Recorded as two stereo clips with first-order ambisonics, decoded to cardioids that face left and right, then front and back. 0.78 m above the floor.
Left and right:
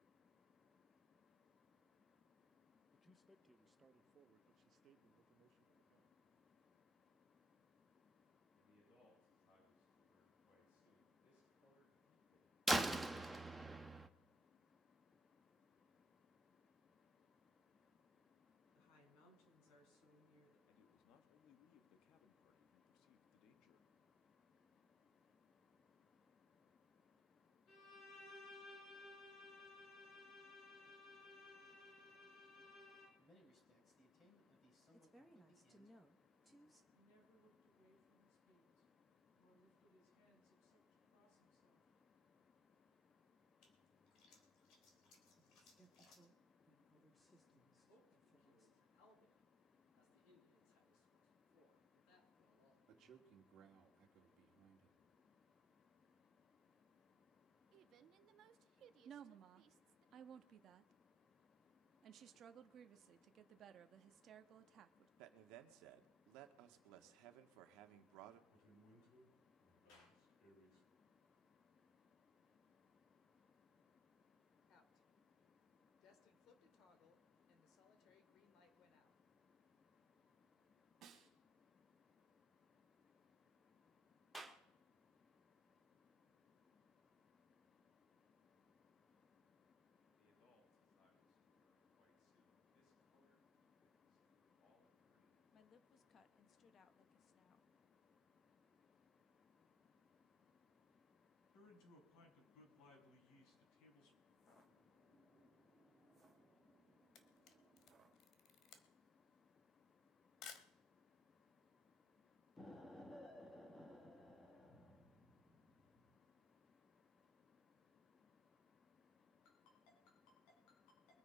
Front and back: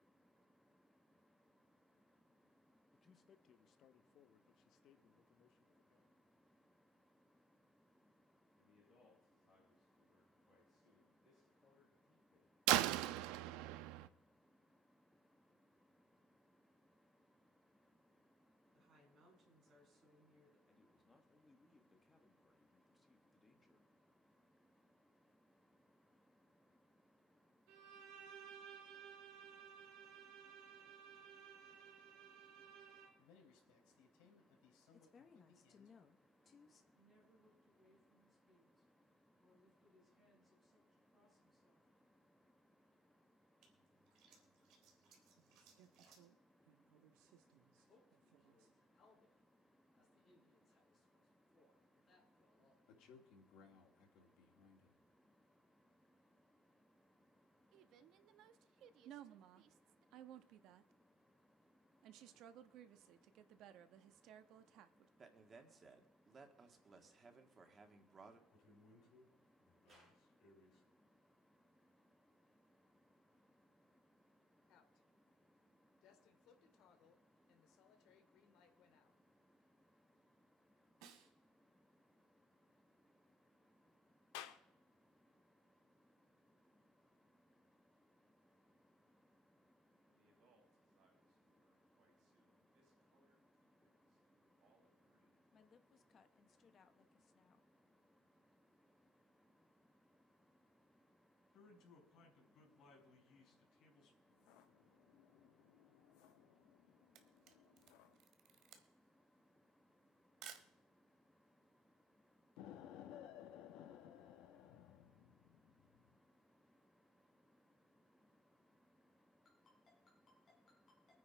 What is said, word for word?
The two spectators started forward, but she stayed with the motion. The adults, I was quite soon. This court. The high mountains are so near. And it was not only we of the cabin party who perceived the danger. In many respects, the attainment of these somewhat. It's very nice to know. Two. Never looked away from his feet, or lifted his hands except to cross himself. Skeptical and other systems. Albert, as the Indians had expressed before, that will all. A choking growl echoed behind him. Even in the most hideous no, Mama, beasts. I won't be that. And she struggled grievously to get the better of the hysterical attack. Bettner then said, "Let us bless heaven for having brought it." Out. Destin flipped a toggle, and the solitary green light went out. My lip was cut and stood out like a snout. Pour into a pint of good lively yeast a tablespoon.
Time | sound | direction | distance
2.9 | a man speaking | 55° left | 0.7 m
8.6 | a man speaking | 85° left | 7 m
12.7 | a door slam | 175° right | 0.7 m
18.7 | a woman speaking | 115° left | 6 m
20.7 | a man speaking | 75° left | 1.2 m
27.7 | a violin | 150° left | 4.5 m
33.2 | a man speaking | 20° left | 4.5 m
34.9 | a woman speaking | 5° left | 1.0 m
36.9 | a woman speaking | 95° left | 6.5 m
43.6 | a splash | 135° left | 3.5 m
45.4 | a man speaking | 170° left | 1.4 m
47.7 | a man speaking | 70° left | 8.5 m
52.9 | a man speaking | 35° right | 2.5 m
57.7 | a woman speaking | 140° right | 0.8 m
59.0 | a woman speaking | 145° right | 0.9 m
65.2 | a man speaking | 110° right | 1.6 m
68.5 | a man speaking | 55° left | 6.5 m
69.9 | a clap | 100° left | 7 m
74.7 | a woman speaking | 40° left | 2.5 m
81.0 | a snare drum | 150° right | 2.5 m
84.3 | a clap | straight ahead | 1.2 m
90.1 | a man speaking | 140° left | 5.5 m
95.5 | a woman speaking | 45° left | 0.9 m
101.5 | a man speaking | 55° left | 5.5 m
104.3 | footsteps | 30° left | 2.5 m
107.2 | a camera shutter | 135° left | 1.5 m
112.6 | an explosion | 15° left | 1.2 m
119.5 | a ringtone | 70° left | 6 m